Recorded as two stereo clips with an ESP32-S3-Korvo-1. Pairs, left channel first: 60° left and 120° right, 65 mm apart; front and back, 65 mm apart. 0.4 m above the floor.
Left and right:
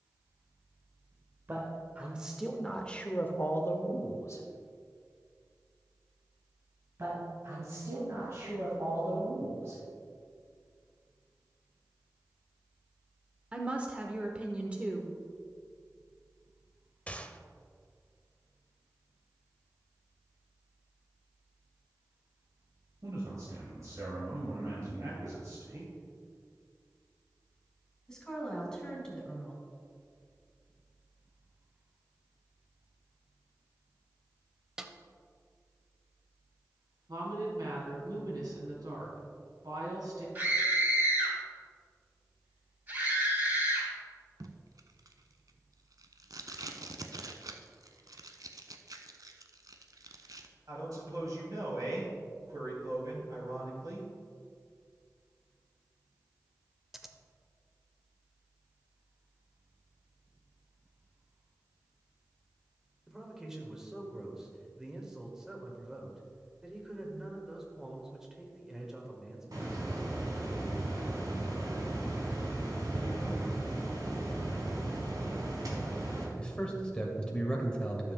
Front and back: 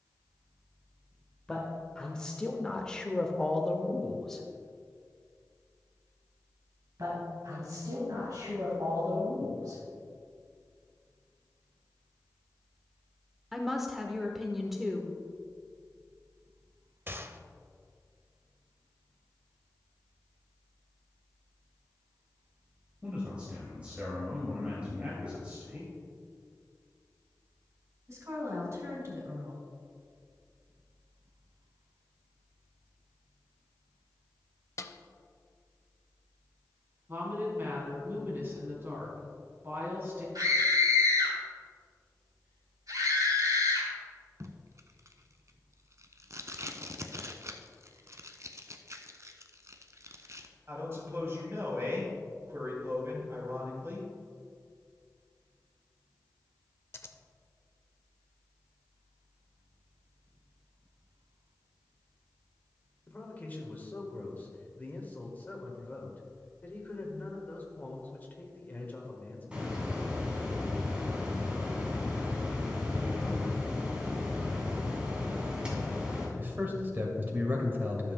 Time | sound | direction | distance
1.5 | a man speaking | 75° right | 1.1 m
7.0 | a man speaking | 160° right | 2.5 m
13.5 | a woman speaking | 100° right | 0.8 m
17.1 | a gunshot | 130° left | 0.5 m
23.0 | a man speaking | 110° right | 1.8 m
28.1 | a woman speaking | 140° left | 2.5 m
34.8 | a snare drum | 40° right | 0.5 m
37.1 | a woman speaking | 125° right | 3 m
40.4 | a scream | 175° right | 3 m
44.4 | tape being pulled | 140° right | 0.7 m
50.7 | a man speaking | 135° right | 2.5 m
56.9 | scissors | 35° right | 0.6 m
63.1 | a man speaking | 45° right | 1.4 m
69.5 | a hiss | 105° right | 2.5 m
76.4 | a man speaking | 130° left | 1.7 m